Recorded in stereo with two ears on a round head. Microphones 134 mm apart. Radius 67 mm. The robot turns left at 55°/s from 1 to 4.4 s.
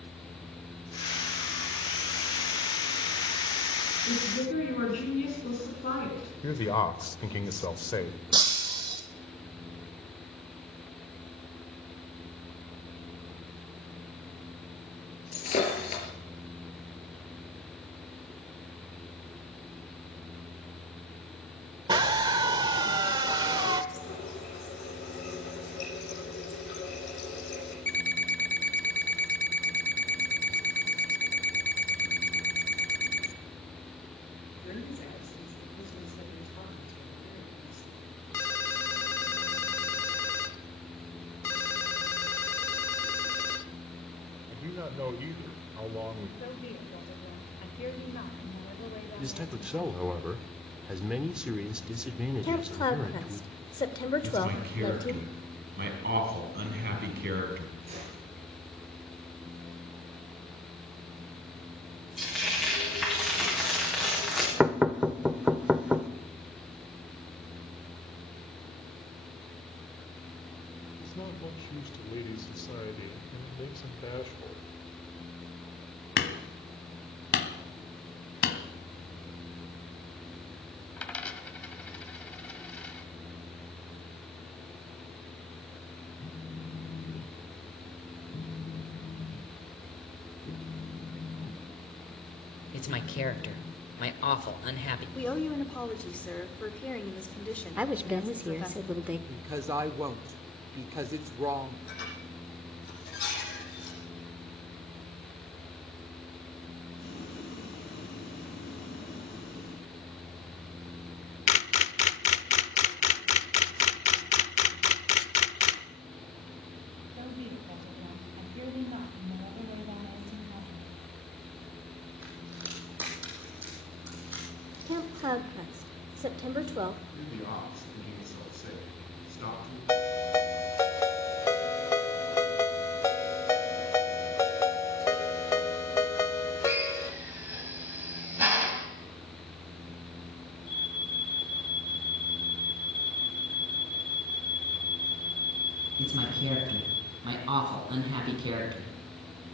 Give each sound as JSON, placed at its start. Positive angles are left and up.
{"t": 4.1, "sound": "a woman speaking", "side_deg": 75, "distance_m": 5.0}
{"t": 6.4, "sound": "a man speaking", "side_deg": 30, "distance_m": 1.1}
{"t": 8.3, "sound": "breaking glass", "side_deg": -30, "distance_m": 2.0}
{"t": 15.3, "sound": "breaking glass", "side_deg": 50, "distance_m": 5.5}
{"t": 21.9, "sound": "a scream", "side_deg": -30, "distance_m": 1.4}
{"t": 23.9, "sound": "a running tap", "side_deg": 85, "distance_m": 10.0}
{"t": 27.9, "sound": "an alarm clock", "side_deg": 15, "distance_m": 1.0}
{"t": 34.6, "sound": "a woman speaking", "side_deg": 50, "distance_m": 7.0}
{"t": 38.3, "sound": "a ringtone", "side_deg": 15, "distance_m": 0.8}
{"t": 44.5, "sound": "a man speaking", "side_deg": -15, "distance_m": 1.3}
{"t": 46.4, "sound": "a woman speaking", "side_deg": 50, "distance_m": 2.0}
{"t": 49.2, "sound": "a man speaking", "side_deg": -5, "distance_m": 0.9}
{"t": 52.4, "sound": "a woman speaking", "side_deg": 30, "distance_m": 1.1}
{"t": 54.2, "sound": "a man speaking", "side_deg": -75, "distance_m": 4.5}
{"t": 57.9, "sound": "a gunshot", "side_deg": -45, "distance_m": 7.0}
{"t": 62.2, "sound": "frying", "side_deg": 0, "distance_m": 8.0}
{"t": 64.6, "sound": "knocking", "side_deg": -5, "distance_m": 0.8}
{"t": 71.0, "sound": "a man speaking", "side_deg": 30, "distance_m": 1.4}
{"t": 76.2, "sound": "hammering", "side_deg": 75, "distance_m": 1.5}
{"t": 81.0, "sound": "a dropped coin", "side_deg": 10, "distance_m": 1.3}
{"t": 86.2, "sound": "a phone buzzing", "side_deg": 30, "distance_m": 0.8}
{"t": 92.7, "sound": "a man speaking", "side_deg": 55, "distance_m": 1.2}
{"t": 95.2, "sound": "a woman speaking", "side_deg": 10, "distance_m": 1.2}
{"t": 97.8, "sound": "a woman speaking", "side_deg": -10, "distance_m": 0.8}
{"t": 99.3, "sound": "a woman speaking", "side_deg": -20, "distance_m": 0.8}
{"t": 101.9, "sound": "dishes clattering", "side_deg": 70, "distance_m": 9.0}
{"t": 107.0, "sound": "boiling", "side_deg": 70, "distance_m": 5.5}
{"t": 111.5, "sound": "a camera shutter", "side_deg": 45, "distance_m": 0.7}
{"t": 117.2, "sound": "a woman speaking", "side_deg": -40, "distance_m": 3.0}
{"t": 122.2, "sound": "a crack", "side_deg": -10, "distance_m": 5.0}
{"t": 124.9, "sound": "a woman speaking", "side_deg": -30, "distance_m": 0.9}
{"t": 127.2, "sound": "a man speaking", "side_deg": 65, "distance_m": 5.0}
{"t": 129.9, "sound": "a ringtone", "side_deg": 20, "distance_m": 0.9}
{"t": 136.6, "sound": "a drill", "side_deg": -10, "distance_m": 3.0}
{"t": 140.7, "sound": "an alarm", "side_deg": 55, "distance_m": 7.0}
{"t": 146.0, "sound": "a man speaking", "side_deg": -30, "distance_m": 3.5}